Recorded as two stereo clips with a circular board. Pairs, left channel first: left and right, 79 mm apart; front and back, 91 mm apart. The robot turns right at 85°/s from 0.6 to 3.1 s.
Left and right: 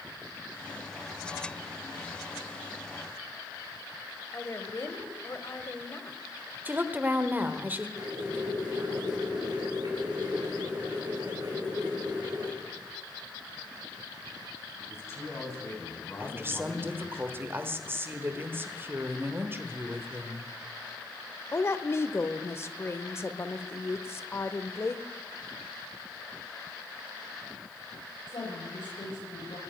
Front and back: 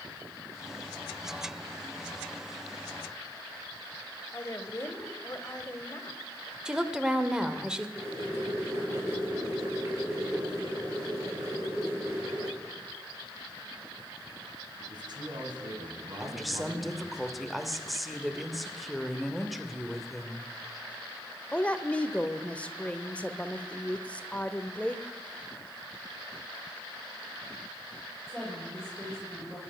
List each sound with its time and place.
4.3 s a woman speaking: 45° left, 1.8 m
6.7 s a woman speaking: 110° right, 1.2 m
8.0 s boiling: 120° right, 4.5 m
14.8 s a man speaking: 145° left, 4 m
16.2 s a woman speaking: 90° right, 1.2 m
21.5 s a woman speaking: 65° left, 0.9 m
28.3 s a woman speaking: 85° left, 10 m